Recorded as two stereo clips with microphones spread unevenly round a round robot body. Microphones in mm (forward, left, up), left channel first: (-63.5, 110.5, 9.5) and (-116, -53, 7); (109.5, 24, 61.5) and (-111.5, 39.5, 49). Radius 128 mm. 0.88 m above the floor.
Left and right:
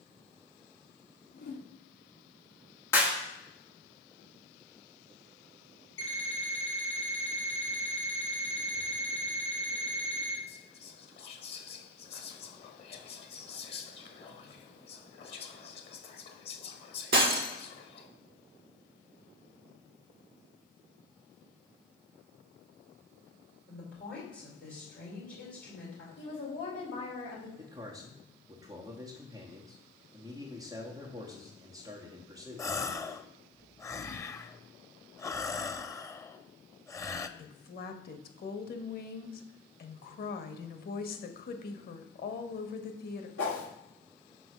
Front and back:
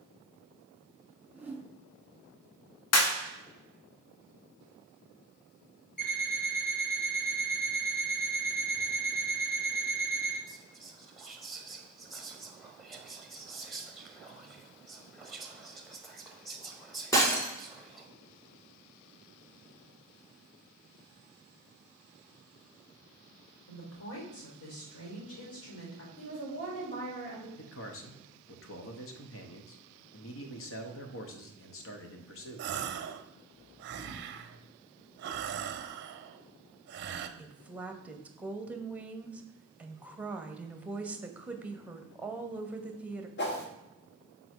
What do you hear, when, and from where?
1.3 s a whoosh: 95° left, 1.8 m
2.9 s a clap: 5° right, 1.3 m
6.0 s an alarm clock: 50° left, 3.5 m
10.5 s whispering: 85° left, 1.4 m
17.1 s breaking glass: 80° right, 0.8 m
23.7 s a woman speaking: 20° left, 3 m
26.2 s a woman speaking: 50° left, 4 m
27.6 s a man speaking: 35° right, 1.1 m
32.6 s a gasp: 145° left, 0.6 m
37.4 s a woman speaking: 95° left, 1.1 m
43.4 s a whoosh: 40° left, 1.3 m